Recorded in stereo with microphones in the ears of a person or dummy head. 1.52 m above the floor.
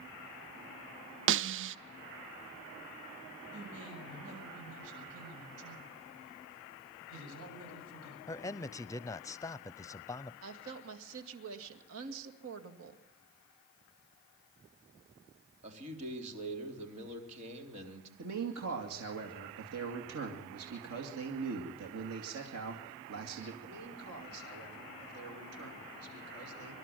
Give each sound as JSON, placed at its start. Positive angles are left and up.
{"t": 1.3, "sound": "a snare drum", "side_deg": -60, "distance_m": 0.6}
{"t": 3.5, "sound": "a man speaking", "side_deg": -75, "distance_m": 7.5}
{"t": 8.3, "sound": "a man speaking", "side_deg": 15, "distance_m": 0.6}
{"t": 10.4, "sound": "a woman speaking", "side_deg": -75, "distance_m": 2.0}
{"t": 15.6, "sound": "a man speaking", "side_deg": -40, "distance_m": 3.5}
{"t": 18.2, "sound": "a man speaking", "side_deg": -85, "distance_m": 2.5}
{"t": 23.6, "sound": "a man speaking", "side_deg": -90, "distance_m": 5.5}